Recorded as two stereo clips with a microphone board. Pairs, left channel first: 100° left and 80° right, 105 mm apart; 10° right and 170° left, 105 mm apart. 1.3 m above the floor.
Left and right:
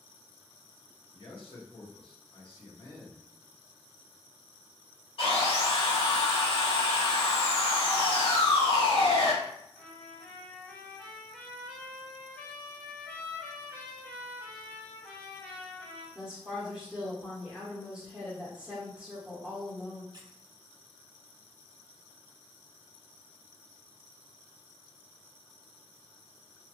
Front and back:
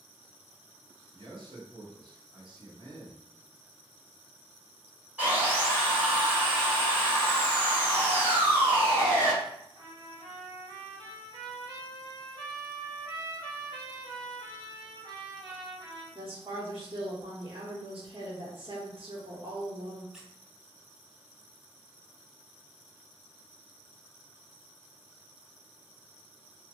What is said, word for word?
Yes, said Porthos, I see a man. Thus farther still upon the outermost head of that seventh circle, all alone.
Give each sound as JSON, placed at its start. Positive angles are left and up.
{"t": 1.1, "sound": "a man speaking", "azimuth_deg": 130, "distance_m": 1.2}
{"t": 5.2, "sound": "sawing", "azimuth_deg": 100, "distance_m": 1.1}
{"t": 9.8, "sound": "a trumpet", "azimuth_deg": 175, "distance_m": 1.5}
{"t": 16.1, "sound": "a woman speaking", "azimuth_deg": -170, "distance_m": 1.0}
{"t": 20.1, "sound": "a squeak", "azimuth_deg": -110, "distance_m": 0.6}